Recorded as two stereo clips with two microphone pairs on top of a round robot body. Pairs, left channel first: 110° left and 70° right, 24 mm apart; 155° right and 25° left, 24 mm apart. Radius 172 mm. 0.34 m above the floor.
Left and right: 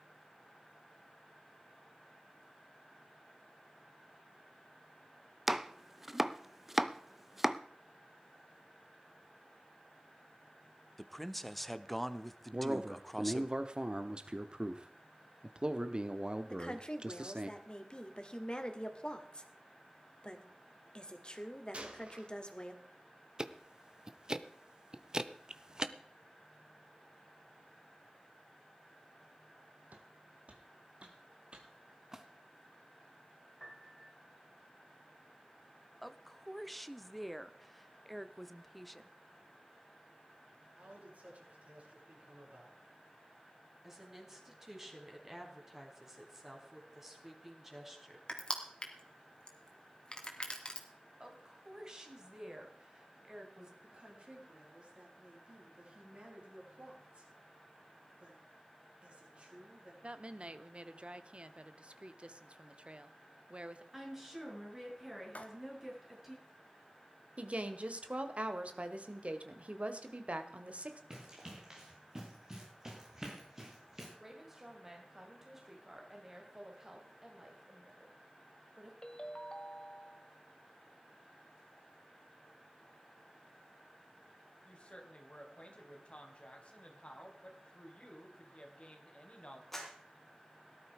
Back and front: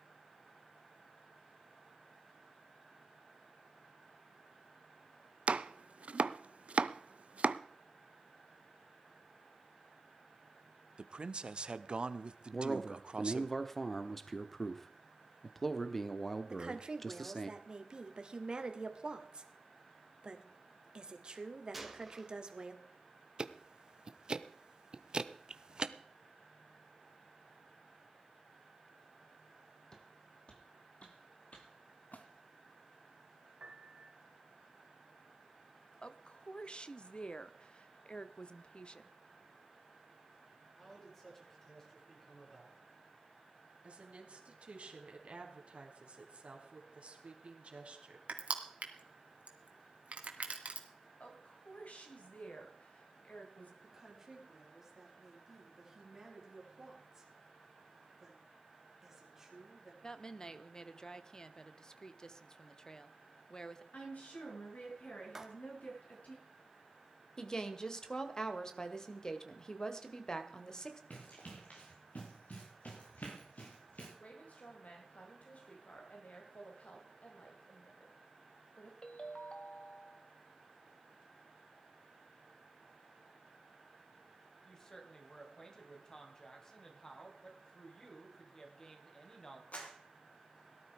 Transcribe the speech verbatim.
The princess had gone with the Moreover, Duver across the name of our farm was pure proof. A plover being a wild bird, the just the same. That may be, but humanity applauds. But is it true that the country does wail? Of course she's there. Eric was impatient. How did such a catastrophe come about? As an institution, it advertises itself with the sweeping gesture. Of course she's there. Eric was the country wails that may be, but humanity applauds. But is it true that... About midnight, we made a dry camp at a discreet distance from the trail, where with... I'm sure Maria Perry has no gift of tea. He gained just twelve hours by this engagement. He was to be back on the sixth... Certainly were acquainted with Tom Jackson and how, but through you, could he have gained any knowledge?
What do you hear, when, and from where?
5.5 s chopping: straight ahead, 0.6 m
11.0 s a man speaking: 20° left, 1.1 m
12.5 s a man speaking: 70° right, 1.1 m
16.5 s a woman speaking: 60° left, 2.5 m
21.7 s a gunshot: 50° right, 2 m
23.4 s ticking: 20° right, 0.9 m
29.9 s footsteps: 90° right, 0.7 m; by 31.7 s 120° right, 1.7 m
32.1 s a splash: 150° right, 1.2 m
33.6 s a piano: 5° left, 4 m
36.0 s a woman speaking: 165° right, 1.2 m
40.8 s a man speaking: 80° right, 7.5 m
43.8 s a woman speaking: straight ahead, 4 m
48.3 s crushing: 50° left, 2 m
51.2 s a woman speaking: 135° right, 3.5 m
53.8 s a woman speaking: 40° right, 5.5 m
60.0 s a woman speaking: 90° right, 1.3 m
63.9 s a woman speaking: 150° right, 6.5 m
65.3 s writing: 100° left, 1.8 m
67.4 s a woman speaking: 90° right, 2.0 m
71.1 s running footsteps: 140° right, 6 m; by 74.1 s 150° right, 4.5 m
74.2 s a woman speaking: 150° right, 2.5 m
79.0 s a ringtone: 160° left, 1.8 m
84.7 s a woman speaking: 145° left, 3.5 m
89.7 s a clap: 175° right, 3.5 m